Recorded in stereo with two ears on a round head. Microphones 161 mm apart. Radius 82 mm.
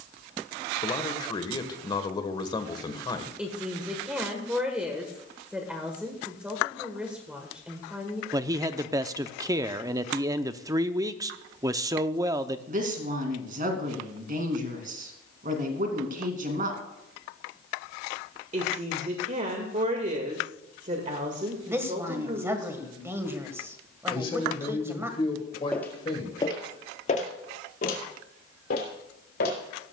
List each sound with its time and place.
0.8 s a man speaking: 25° left (ahead or behind), 1.3 m
3.4 s a woman speaking: 5° right (ahead or behind), 1.3 m
8.3 s a man speaking: 20° right (ahead or behind), 0.6 m
12.7 s a woman speaking: 50° right (ahead or behind), 2.5 m
18.5 s a woman speaking: 45° right (ahead or behind), 1.8 m
21.7 s a woman speaking: 15° right (ahead or behind), 1.5 m
24.1 s a man speaking: 30° left (ahead or behind), 2 m
25.7 s footsteps: 5° left (ahead or behind), 1.8 m; by 29.9 s 60° left (ahead or behind), 4 m